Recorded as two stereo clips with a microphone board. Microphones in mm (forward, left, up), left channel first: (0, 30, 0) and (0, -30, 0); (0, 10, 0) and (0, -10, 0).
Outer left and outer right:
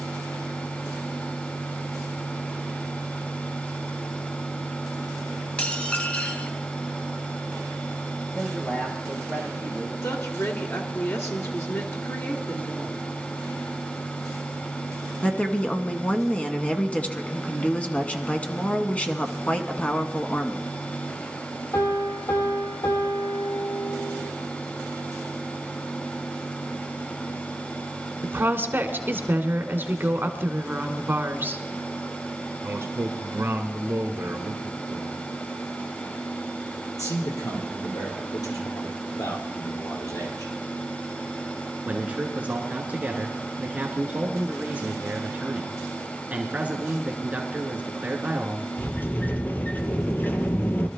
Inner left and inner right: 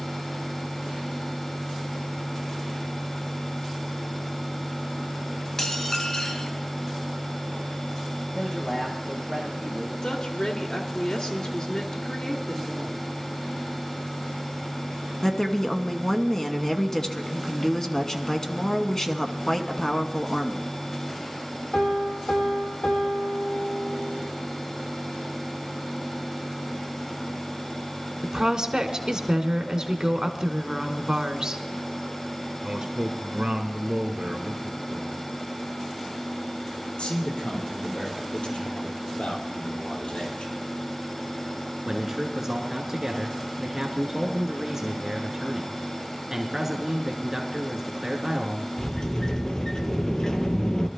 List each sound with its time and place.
5.6 s dishes clattering: 20° left (ahead or behind), 1.2 m
8.3 s a man speaking: 40° left (ahead or behind), 6.5 m
10.0 s a woman speaking: 50° left (ahead or behind), 1.9 m
15.2 s a woman speaking: 25° left (ahead or behind), 1.1 m
21.7 s a piano: 70° left (ahead or behind), 2 m
28.2 s a woman speaking: 35° right (ahead or behind), 1.2 m
32.6 s a man speaking: 40° right (ahead or behind), 2 m
37.0 s a man speaking: 75° left (ahead or behind), 4 m
41.9 s a man speaking: 25° right (ahead or behind), 1.9 m
48.8 s a sliding door: 30° left (ahead or behind), 0.9 m